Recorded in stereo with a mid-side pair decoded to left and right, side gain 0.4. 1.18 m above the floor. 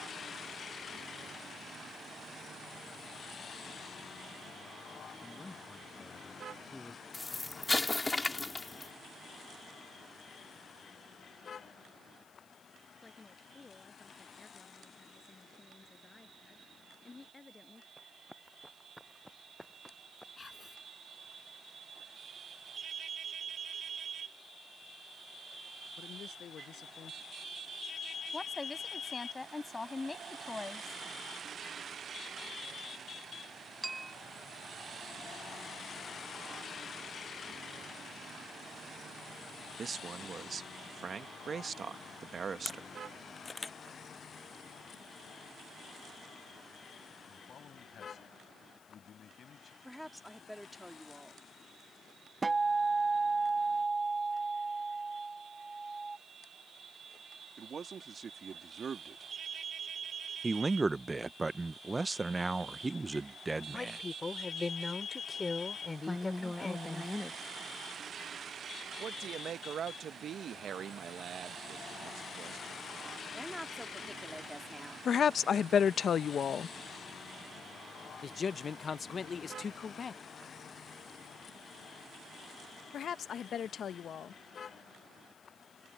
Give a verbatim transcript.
But in this, they were disappointed. Once I visited Santa and saw him make the toys. This one was Frank Greystock, the barrister. Perhaps I had better tell you all. It wasn't as if he had deserved it. He lingered a bit, but in less than an hour, he was a dead man. White people have been known to kill and eat them nor open. What do you make her out to be, Harry, my lad? They're not so particular just now. Perhaps I had better tell you all. His judgment, consequently, is too correct. Perhaps I had better tell you all.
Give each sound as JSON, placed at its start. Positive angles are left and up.
{"t": 5.2, "sound": "a man speaking", "azimuth_deg": 20}
{"t": 7.1, "sound": "an explosion", "azimuth_deg": 25}
{"t": 13.0, "sound": "a woman speaking", "azimuth_deg": 30}
{"t": 18.0, "sound": "running footsteps", "azimuth_deg": 0}
{"t": 20.4, "sound": "whispering", "azimuth_deg": 40}
{"t": 26.0, "sound": "a man speaking", "azimuth_deg": 65}
{"t": 28.3, "sound": "a woman speaking", "azimuth_deg": 25}
{"t": 33.8, "sound": "a bell", "azimuth_deg": -20}
{"t": 39.8, "sound": "a man speaking", "azimuth_deg": -45}
{"t": 42.6, "sound": "a camera shutter", "azimuth_deg": 30}
{"t": 47.3, "sound": "a man speaking", "azimuth_deg": 60}
{"t": 49.8, "sound": "a woman speaking", "azimuth_deg": 5}
{"t": 52.4, "sound": "a guitar", "azimuth_deg": -25}
{"t": 57.6, "sound": "a man speaking", "azimuth_deg": -50}
{"t": 60.4, "sound": "a man speaking", "azimuth_deg": -20}
{"t": 63.7, "sound": "a woman speaking", "azimuth_deg": 30}
{"t": 66.1, "sound": "a woman speaking", "azimuth_deg": 20}
{"t": 69.0, "sound": "a man speaking", "azimuth_deg": -60}
{"t": 73.3, "sound": "a woman speaking", "azimuth_deg": 5}
{"t": 75.0, "sound": "a woman speaking", "azimuth_deg": 55}
{"t": 78.2, "sound": "a man speaking", "azimuth_deg": 50}
{"t": 82.9, "sound": "a woman speaking", "azimuth_deg": 65}